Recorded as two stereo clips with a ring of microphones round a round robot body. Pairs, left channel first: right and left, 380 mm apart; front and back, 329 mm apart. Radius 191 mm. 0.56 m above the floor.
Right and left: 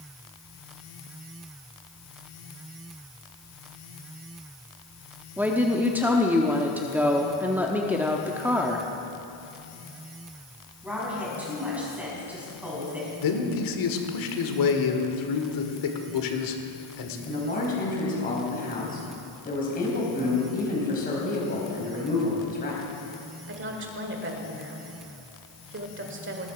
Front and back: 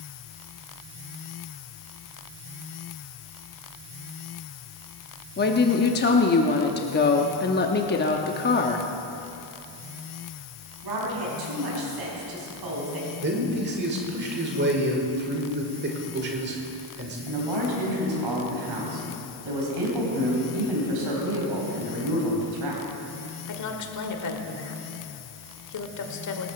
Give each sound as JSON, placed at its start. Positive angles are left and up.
{"t": 5.4, "sound": "a woman speaking", "azimuth_deg": 10, "distance_m": 0.9}
{"t": 10.8, "sound": "a woman speaking", "azimuth_deg": 175, "distance_m": 5.5}
{"t": 13.2, "sound": "a man speaking", "azimuth_deg": -120, "distance_m": 1.6}
{"t": 17.3, "sound": "a man speaking", "azimuth_deg": -160, "distance_m": 3.5}
{"t": 23.5, "sound": "a woman speaking", "azimuth_deg": 30, "distance_m": 1.7}